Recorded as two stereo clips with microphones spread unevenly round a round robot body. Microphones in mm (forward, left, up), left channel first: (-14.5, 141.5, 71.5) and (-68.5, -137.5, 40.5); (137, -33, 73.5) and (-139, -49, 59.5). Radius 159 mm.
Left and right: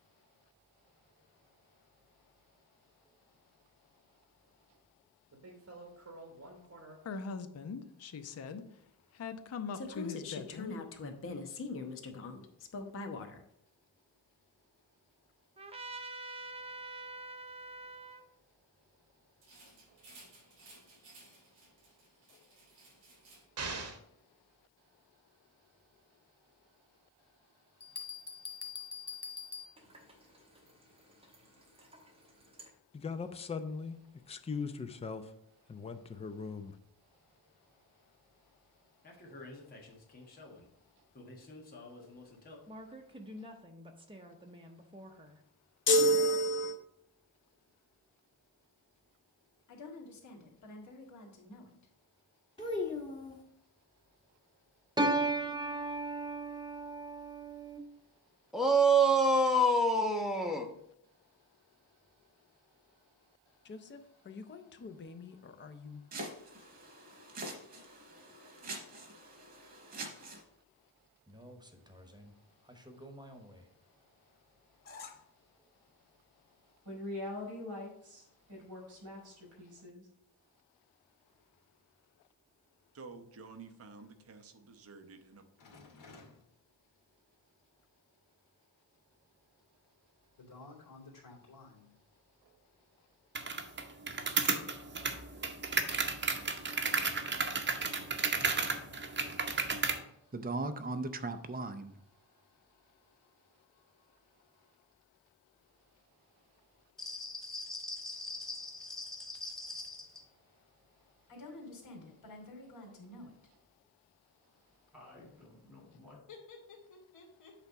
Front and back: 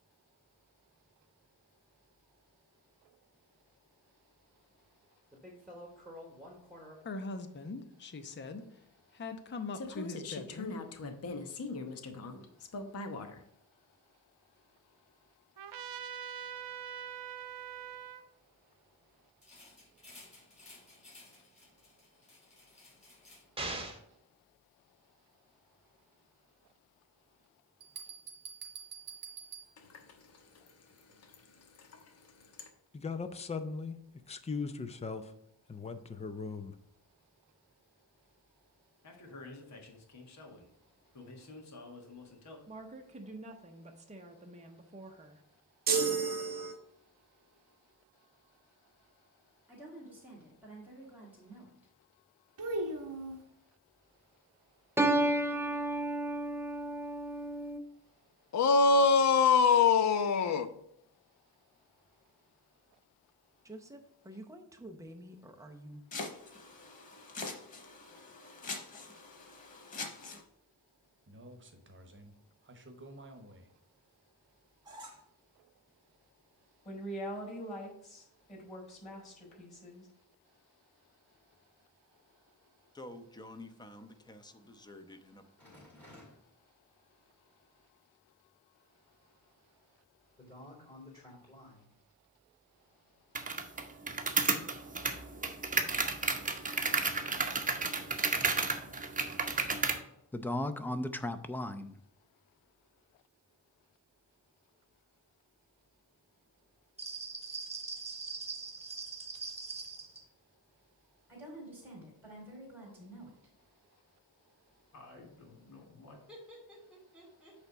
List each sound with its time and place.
5.3 s a man speaking: 85° right, 1.4 m
7.0 s a woman speaking: 50° left, 0.7 m
9.7 s a woman speaking: 35° left, 0.9 m
15.6 s a trumpet: 175° right, 0.6 m
19.4 s a rattle: 65° right, 4 m
23.6 s an explosion: 110° right, 1.1 m
27.8 s a bell: 125° left, 1.6 m
29.8 s a running tap: 30° right, 1.1 m
32.9 s a man speaking: 30° left, 0.5 m
39.0 s a man speaking: 20° left, 1.7 m
42.7 s a woman speaking: 145° right, 0.7 m
45.9 s a chime: 130° left, 1.1 m
49.7 s a woman speaking: 100° left, 2.5 m
52.6 s a child speaking: 150° left, 1.0 m
55.0 s a piano: 120° right, 0.7 m
58.5 s a shout: 15° right, 0.7 m
63.6 s a woman speaking: 115° left, 0.7 m
66.1 s chopping: 40° right, 0.7 m
71.3 s a man speaking: 165° right, 1.2 m
74.8 s a squeak: 110° left, 0.6 m
76.8 s a woman speaking: 60° right, 4.5 m
83.0 s a man speaking: 75° right, 0.7 m
85.6 s a rattle: 90° left, 2 m
90.4 s a man speaking: 80° left, 3 m
93.3 s typing on a keyboard: 125° right, 0.8 m
100.3 s a man speaking: 80° right, 0.5 m
107.0 s a bell: straight behind, 1.1 m
111.3 s a woman speaking: 100° left, 2.5 m
114.9 s a man speaking: 15° right, 3 m
116.3 s laughter: 95° left, 2 m